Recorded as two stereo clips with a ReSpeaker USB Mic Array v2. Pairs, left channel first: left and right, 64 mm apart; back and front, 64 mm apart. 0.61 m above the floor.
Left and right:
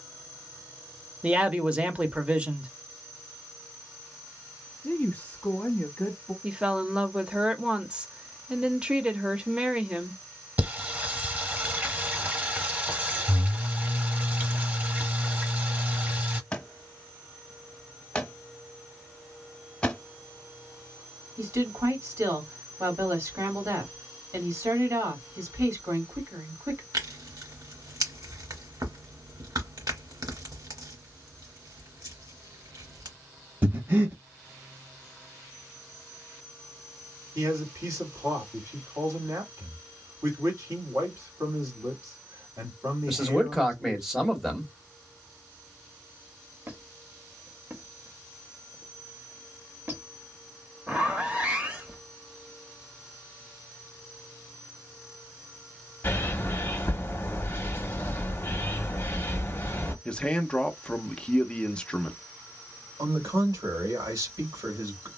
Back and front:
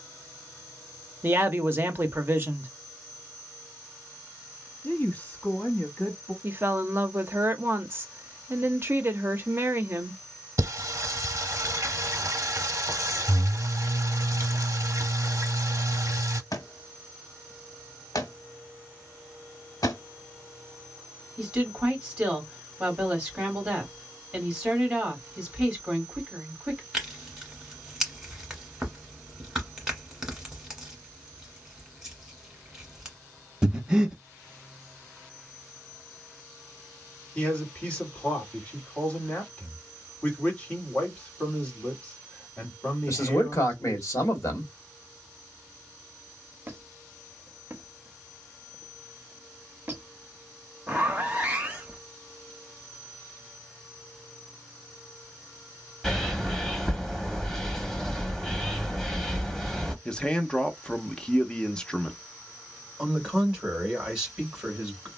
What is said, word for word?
The abbey was amply provisioned. Do you scorn your good boy? He fell in love with her at once, and entreated her to marry him. He stood quite still while Bella scrambled up, and he started off, his pace growing quicker and quicker. He has a piece of cloth which he calls a napkin, with which he wipes from his lips and from the Missus Woodcock made some of them. His hand dropped from the key of the instrument. On the contrary, I speak for his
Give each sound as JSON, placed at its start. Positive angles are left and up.
{"t": 1.2, "sound": "a man speaking", "azimuth_deg": -30, "distance_m": 0.7}
{"t": 4.8, "sound": "a woman speaking", "azimuth_deg": 145, "distance_m": 1.0}
{"t": 6.4, "sound": "a woman speaking", "azimuth_deg": -25, "distance_m": 0.7}
{"t": 10.6, "sound": "singing", "azimuth_deg": -30, "distance_m": 0.7}
{"t": 16.5, "sound": "a thud", "azimuth_deg": 165, "distance_m": 0.9}
{"t": 21.4, "sound": "a woman speaking", "azimuth_deg": -70, "distance_m": 1.7}
{"t": 26.9, "sound": "tearing paper", "azimuth_deg": -80, "distance_m": 1.5}
{"t": 33.6, "sound": "breathing", "azimuth_deg": -65, "distance_m": 0.7}
{"t": 37.4, "sound": "a man speaking", "azimuth_deg": -110, "distance_m": 1.7}
{"t": 43.1, "sound": "a man speaking", "azimuth_deg": -175, "distance_m": 1.1}
{"t": 46.7, "sound": "a squeak", "azimuth_deg": -45, "distance_m": 0.9}
{"t": 50.9, "sound": "a zipper", "azimuth_deg": -50, "distance_m": 1.0}
{"t": 56.0, "sound": "a bird", "azimuth_deg": 100, "distance_m": 0.8}
{"t": 60.0, "sound": "a man speaking", "azimuth_deg": 135, "distance_m": 0.5}
{"t": 63.0, "sound": "a man speaking", "azimuth_deg": -80, "distance_m": 2.0}